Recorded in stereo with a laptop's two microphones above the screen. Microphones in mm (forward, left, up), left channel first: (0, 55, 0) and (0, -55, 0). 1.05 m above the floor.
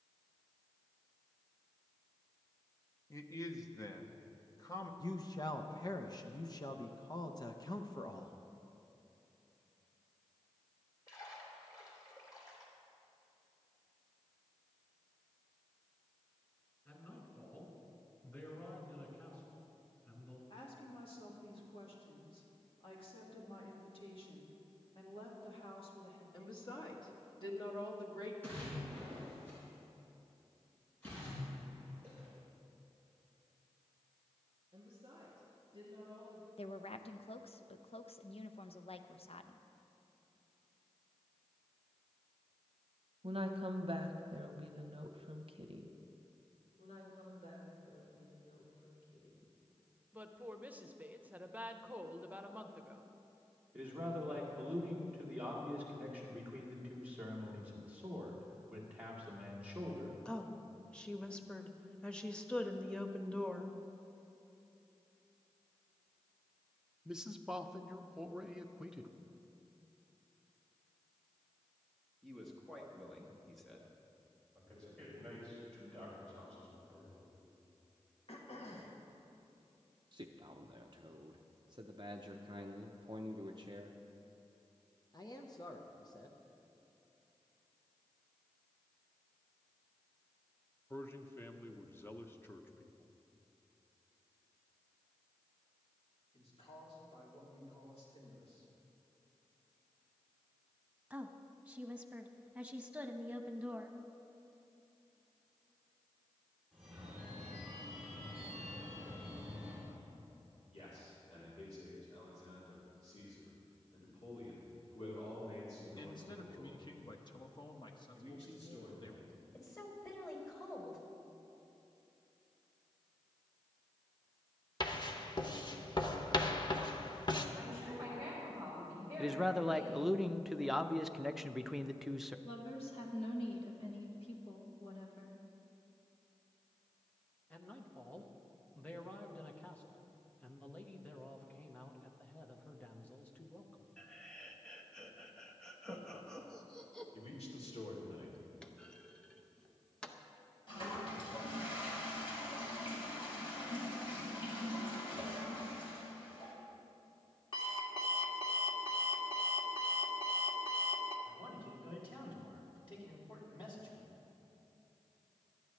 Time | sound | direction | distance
3.1 | a man speaking | 30° left (ahead or behind) | 0.9 m
5.0 | a man speaking | 40° left (ahead or behind) | 0.5 m
11.1 | a splash | 35° left (ahead or behind) | 3 m
16.9 | a man speaking | 25° left (ahead or behind) | 5 m
20.5 | a woman speaking | 55° left (ahead or behind) | 1.9 m
26.3 | a woman speaking | 45° left (ahead or behind) | 1.9 m
28.4 | a splash | 15° left (ahead or behind) | 4.5 m
34.7 | a woman speaking | 45° right (ahead or behind) | 2 m
36.6 | a woman speaking | 65° left (ahead or behind) | 0.5 m
43.2 | a woman speaking | 55° right (ahead or behind) | 0.9 m
46.8 | a woman speaking | 80° left | 3.5 m
50.1 | a woman speaking | 15° right (ahead or behind) | 0.8 m
53.7 | a man speaking | 15° right (ahead or behind) | 1.9 m
60.2 | a woman speaking | 10° left (ahead or behind) | 1.2 m
67.0 | a man speaking | 5° right (ahead or behind) | 0.7 m
72.2 | a man speaking | centre (ahead or behind) | 1.2 m
74.5 | a man speaking | 10° left (ahead or behind) | 5 m
78.3 | throat clearing | 65° left (ahead or behind) | 1.3 m
80.1 | a man speaking | 45° right (ahead or behind) | 0.6 m
85.1 | a man speaking | 35° left (ahead or behind) | 0.8 m
90.9 | a man speaking | 20° left (ahead or behind) | 0.9 m
96.3 | a man speaking | 70° left (ahead or behind) | 3 m
101.1 | a woman speaking | 10° right (ahead or behind) | 1.1 m
106.7 | a phone ringing | 5° right (ahead or behind) | 2 m
110.7 | a man speaking | 80° left | 3 m
116.0 | a man speaking | 45° left (ahead or behind) | 1.2 m
118.1 | a man speaking | 85° left | 4.5 m
119.5 | a woman speaking | 35° left (ahead or behind) | 4 m
124.8 | writing | 40° left (ahead or behind) | 0.8 m
127.5 | a woman speaking | 25° right (ahead or behind) | 5 m
129.2 | a man speaking | centre (ahead or behind) | 0.6 m
132.4 | a woman speaking | 65° left (ahead or behind) | 1.6 m
137.5 | a man speaking | 15° left (ahead or behind) | 0.9 m
144.0 | laughter | 5° left (ahead or behind) | 1.2 m
147.1 | a man speaking | 75° left (ahead or behind) | 3 m
148.6 | a clunk | 10° left (ahead or behind) | 0.6 m
150.7 | a toilet flushing | 50° left (ahead or behind) | 3 m
157.5 | an alarm clock | 50° left (ahead or behind) | 1.8 m
161.2 | a man speaking | 50° left (ahead or behind) | 3.5 m